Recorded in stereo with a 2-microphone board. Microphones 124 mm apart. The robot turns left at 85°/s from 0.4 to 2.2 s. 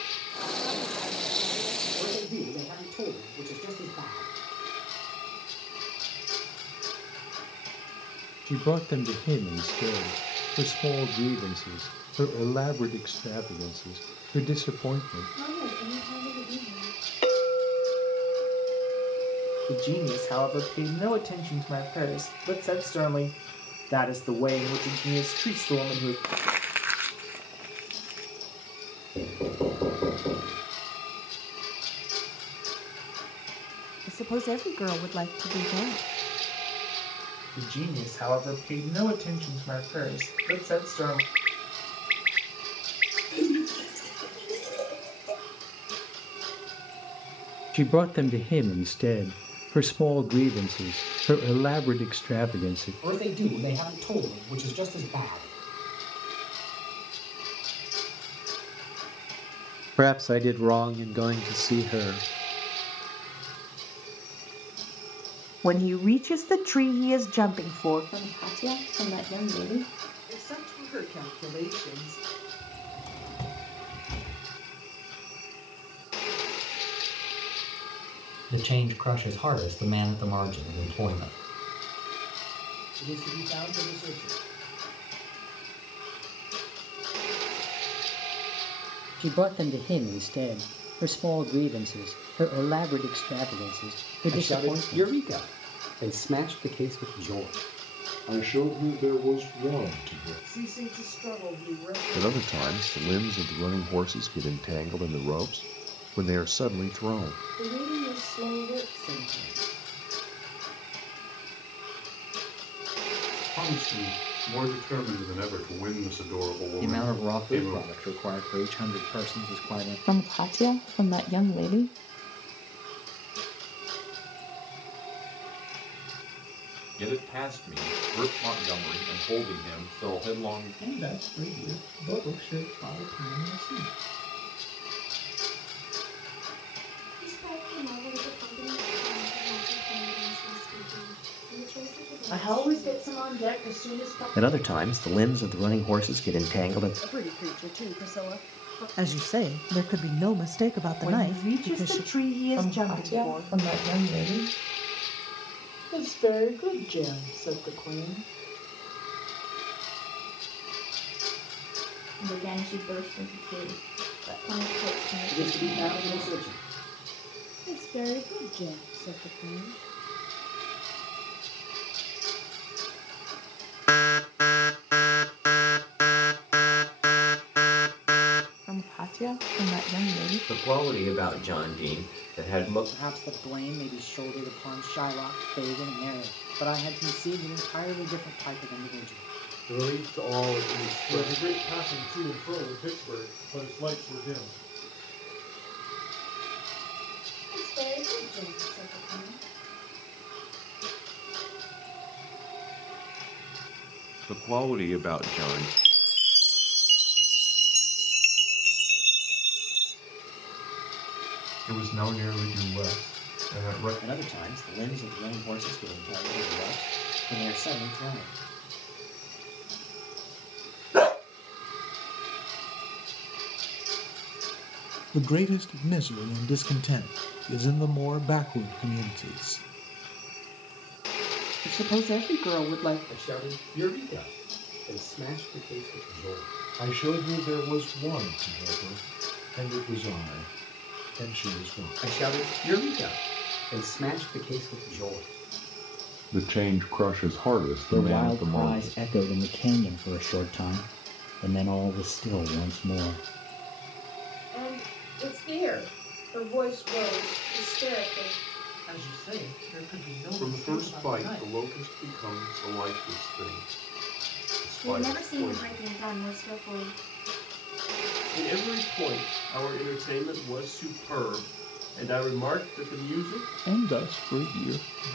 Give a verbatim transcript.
What they do, they have it torn, which is just as bad. She brought them to him instead, her small grievances, her elaborate extravagances, her disappointment. The genius, however, paid no attention to my prayers, but said sternly, "That is the way in which a genius treats the woman who..." I suppose every girl would like to do that. The genius, however, paid no attention to my prayers, but said sternly, She brought them to him instead, her small grievances, her elaborate extravagances. Or if they do, they haven't told me, which is just as bad. Perhaps I did wrong in going to see her. When he reaches the tree he is jumping for. From Katya, from that young lady? If such were her calculations. The change crushes hardest the man at the margin of employment. It is to be found for the searching. She brought them to him instead, her small grievances, her elaborate extravagances, her I disappointment. Shouted, Eureka! And smashed the case with joy. I showed her there was one to her. Ceasing to struggle, he wrestled. At other times, the limbs of the running horses get entangled in the ropes when they are suddenly thrown. The waiting was slow work sometimes. Palmerston, more determined than ever to win this adorable woman. The amount of raw food products required for each hundred persons is quite in. From Katya, from that young lady? Get it past me, grip Montgomery, and holding him, fell headlong. And thus, for a year, Bobo served Father Time and his son. Describe Camargo with the company of twelve in Latin tongue she was speaking. In the choice of the village, I always get some on deck as soon as possible. At other times, the limbs of the running horses get entangled in... A pretty creature, too, Priscilla. As you say, there could be no mistake about the when knife. When he reaches the she... tree he is jumping Katya, for. From that young lady? It's very good, Jim, said the queen. And again she burst into tears, but clung tight to Mister It is to be found for the searching. It's very good, Jim, said the queen. From Katya, from that young lady? The quality about John Dean that had... Mo Perhaps the blame may be shouldered upon Shylock, Fagin, and Ariel, but I had conceived an entirely different type of individual. The relief to all is inexpressible. There was a great passing to and fro in Vicksburg, but its lights were dim. It's very good, Jim, said the queen. The quality about John... It was now nearly due west, and at right... At other times, the limbs of the running horses get entangled in the ropes when they are suddenly thrown. The greatest misery and discontent is in the more backward communities. I suppose every girl would like... I shouted, Eureka! And smashed the case with joy. I showed her there was one to help her, and it was I, and she was gone. I shouted, Eureka! And smashed the case with joy. The change crushes hardest the man at the margin. Their wild cries echoed in the canyon for a short time, and then all was still once more. And it's there. Her voice rose, hysterically. As you say, there could be no From the first bite, the, the locust becomes a lifeless thing. We had never seen poison. The breaking done more skillfully. In every point, our entertainment was superb, and I remarked that the music... And thus, for a year...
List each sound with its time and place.
2.0 s a man speaking: 50° right (ahead or behind), 3 m; by 4.3 s 30° right (ahead or behind), 3 m
8.5 s a man speaking: 35° left (ahead or behind), 0.9 m
15.4 s a woman speaking: 45° left (ahead or behind), 4 m
17.2 s a clink: 70° left (ahead or behind), 1.2 m
19.7 s a man speaking: 35° left (ahead or behind), 1.4 m
26.2 s crumpling: 15° right (ahead or behind), 0.6 m
29.1 s knocking: 5° right (ahead or behind), 3 m
34.1 s a woman speaking: 25° left (ahead or behind), 1.0 m
37.6 s a man speaking: 5° left (ahead or behind), 4 m
40.2 s a bird: 15° right (ahead or behind), 1.7 m
43.3 s a splash: 30° left (ahead or behind), 5 m
47.7 s a man speaking: 10° left (ahead or behind), 0.6 m
53.0 s a man speaking: 65° right (ahead or behind), 3 m
60.0 s a man speaking: 30° right (ahead or behind), 0.6 m
65.6 s a woman speaking: 20° left (ahead or behind), 0.9 m
68.1 s a woman speaking: 65° left (ahead or behind), 2.5 m
70.3 s a woman speaking: 5° right (ahead or behind), 4 m
72.6 s a cupboard door: 45° left (ahead or behind), 3 m
78.5 s a man speaking: 60° right (ahead or behind), 3 m
83.0 s a man speaking: 45° left (ahead or behind), 3 m
89.2 s a man speaking: 40° right (ahead or behind), 1.1 m
94.3 s a man speaking: 50° right (ahead or behind), 1.4 m
98.3 s a man speaking: 65° right (ahead or behind), 1.9 m
100.4 s a woman speaking: 15° right (ahead or behind), 4 m
102.1 s a man speaking: 35° right (ahead or behind), 0.6 m
107.6 s a woman speaking: 80° right, 2.5 m
113.6 s a man speaking: 15° right (ahead or behind), 3.5 m
116.8 s a man speaking: centre (ahead or behind), 1.3 m
120.1 s a woman speaking: 55° left (ahead or behind), 0.8 m
127.0 s a man speaking: centre (ahead or behind), 5 m
130.8 s a man speaking: 35° left (ahead or behind), 6.5 m
137.2 s a woman speaking: 55° right (ahead or behind), 3.5 m
142.3 s a woman speaking: 25° left (ahead or behind), 4 m
144.3 s a man speaking: 15° left (ahead or behind), 1.1 m
147.0 s a woman speaking: 30° left (ahead or behind), 1.7 m
149.0 s a woman speaking: 30° right (ahead or behind), 0.7 m
151.0 s a woman speaking: 40° left (ahead or behind), 1.8 m
152.6 s a woman speaking: 40° right (ahead or behind), 3 m
155.9 s a woman speaking: 45° left (ahead or behind), 3 m
162.2 s a woman speaking: 5° left (ahead or behind), 2.5 m
165.3 s a man speaking: 20° left (ahead or behind), 3 m
167.7 s a woman speaking: 65° left (ahead or behind), 1.4 m
173.9 s an alarm: 20° left (ahead or behind), 1.3 m
178.7 s a woman speaking: 10° left (ahead or behind), 1.2 m
180.5 s a man speaking: 30° left (ahead or behind), 3 m
182.9 s a man speaking: 50° left (ahead or behind), 1.4 m
189.7 s a man speaking: 25° left (ahead or behind), 2.5 m
191.1 s a man speaking: 25° left (ahead or behind), 4 m
197.5 s a woman speaking: 35° left (ahead or behind), 4.5 m
204.3 s a man speaking: centre (ahead or behind), 0.7 m
205.8 s a chime: 70° right (ahead or behind), 0.7 m
211.7 s a man speaking: 10° left (ahead or behind), 7.5 m
214.0 s a man speaking: 50° left (ahead or behind), 2 m
220.9 s a dog barking: 15° right (ahead or behind), 3.5 m
225.1 s a man speaking: 50° left (ahead or behind), 0.7 m
231.7 s a woman speaking: 45° left (ahead or behind), 1.9 m
233.1 s a man speaking: 40° left (ahead or behind), 4 m
236.8 s a man speaking: 15° left (ahead or behind), 4.5 m
242.0 s a man speaking: 5° left (ahead or behind), 6.5 m
246.3 s a man speaking: 40° right (ahead or behind), 1.0 m
247.9 s a man speaking: 65° left (ahead or behind), 0.7 m
254.5 s a woman speaking: 45° left (ahead or behind), 4.5 m
258.9 s a woman speaking: 10° right (ahead or behind), 5.5 m
260.4 s a man speaking: 25° right (ahead or behind), 3.5 m
264.8 s a woman speaking: 20° left (ahead or behind), 7.5 m
268.4 s a man speaking: 30° left (ahead or behind), 5.5 m
273.7 s a man speaking: 50° left (ahead or behind), 0.6 m